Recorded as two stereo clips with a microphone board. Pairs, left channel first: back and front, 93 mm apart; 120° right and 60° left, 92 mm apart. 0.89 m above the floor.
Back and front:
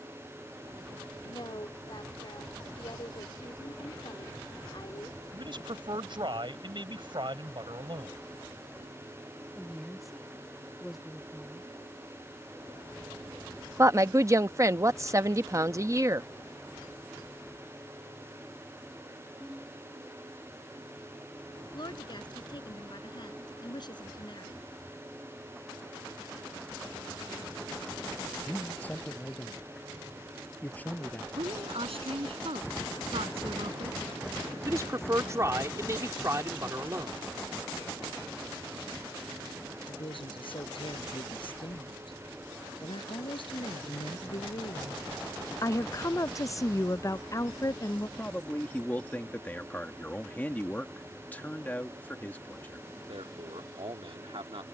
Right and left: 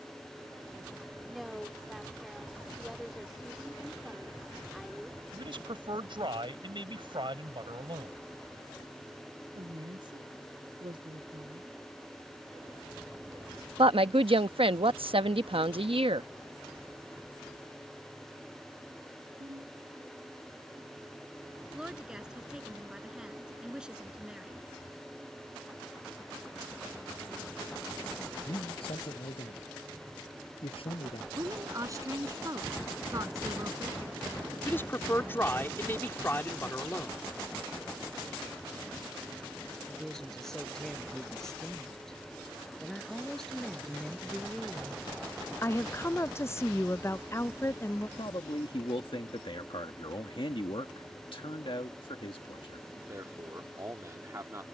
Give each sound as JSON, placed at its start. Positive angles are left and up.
{"t": 1.2, "sound": "a woman speaking", "azimuth_deg": 150}
{"t": 5.3, "sound": "a man speaking", "azimuth_deg": 30}
{"t": 9.6, "sound": "a woman speaking", "azimuth_deg": 90}
{"t": 13.8, "sound": "a woman speaking", "azimuth_deg": 55}
{"t": 19.4, "sound": "a ringtone", "azimuth_deg": 75}
{"t": 21.7, "sound": "a woman speaking", "azimuth_deg": 140}
{"t": 28.4, "sound": "a man speaking", "azimuth_deg": -105}
{"t": 31.3, "sound": "a woman speaking", "azimuth_deg": 5}
{"t": 34.6, "sound": "a man speaking", "azimuth_deg": -55}
{"t": 39.9, "sound": "a woman speaking", "azimuth_deg": 155}
{"t": 45.6, "sound": "a woman speaking", "azimuth_deg": -160}
{"t": 48.2, "sound": "a man speaking", "azimuth_deg": -110}
{"t": 53.1, "sound": "a man speaking", "azimuth_deg": 5}